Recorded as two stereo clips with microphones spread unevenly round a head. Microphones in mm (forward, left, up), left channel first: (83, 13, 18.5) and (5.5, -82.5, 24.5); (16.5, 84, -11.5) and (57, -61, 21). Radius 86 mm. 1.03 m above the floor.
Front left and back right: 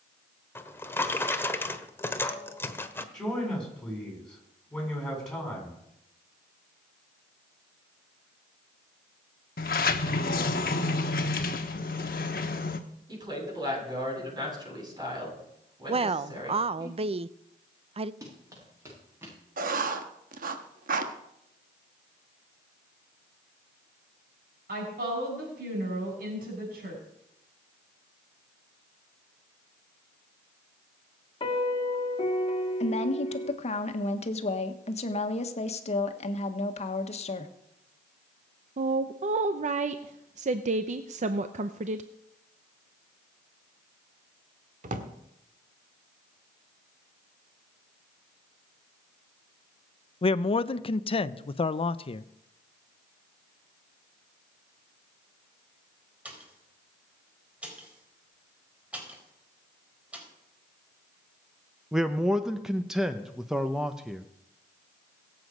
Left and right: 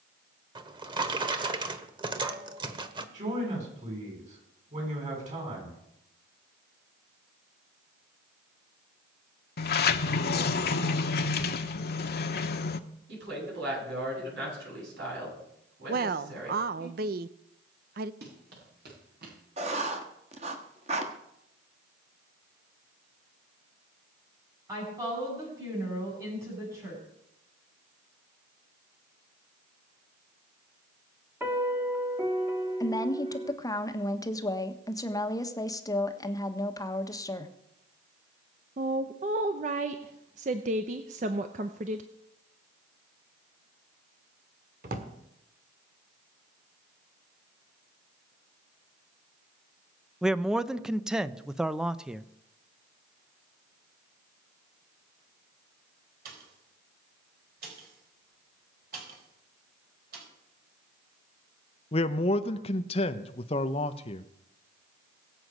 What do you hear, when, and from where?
0.6 s a drawer: 20° right, 1.3 m
3.1 s a man speaking: 35° right, 9 m
9.6 s a sliding door: 85° left, 1.0 m
13.1 s a woman speaking: 75° right, 9 m
15.9 s a woman speaking: 100° right, 0.6 m
18.2 s running footsteps: 65° right, 9.5 m; by 19.4 s 60° right, 10 m
19.6 s writing: 130° right, 1.2 m
24.7 s a woman speaking: 150° right, 6.5 m
31.4 s a piano: 5° left, 1.8 m
32.8 s a woman speaking: 50° left, 1.3 m
38.8 s a woman speaking: 125° right, 0.7 m
44.8 s a drawer: 115° right, 1.4 m
50.2 s a man speaking: 20° left, 0.6 m
56.2 s a pop: 50° right, 4.5 m
61.9 s a man speaking: 140° left, 0.8 m